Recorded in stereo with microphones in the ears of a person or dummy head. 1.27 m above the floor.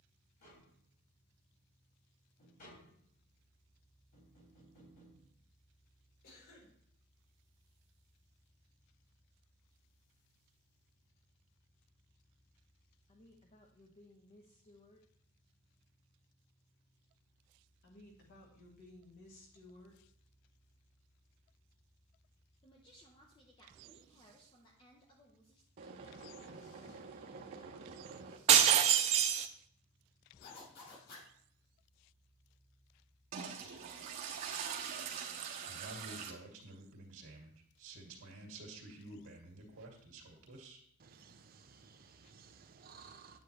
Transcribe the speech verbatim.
I mean, about your being Miss Stewart. I mean, about your being Miss Stewart. The magician wants me to get three hairs from the end of a woozy. My legs never been examined. Since my ancestor Hugh abandoned the quest is hopeless.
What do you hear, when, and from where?
0.4 s tapping: 50° left (ahead or behind), 4 m
6.2 s a cough: 70° left (ahead or behind), 4.5 m
13.1 s a woman speaking: 35° left (ahead or behind), 1.0 m
17.8 s a woman speaking: 55° left (ahead or behind), 2 m
22.6 s a woman speaking: 25° left (ahead or behind), 1.2 m
25.8 s boiling: 30° right (ahead or behind), 0.8 m
28.5 s breaking glass: 35° right (ahead or behind), 0.7 m
30.4 s a zipper: 60° left (ahead or behind), 5.5 m
33.3 s a toilet flushing: 40° right (ahead or behind), 0.9 m
35.7 s a man speaking: 80° right, 2 m
41.0 s laughter: 50° right (ahead or behind), 0.9 m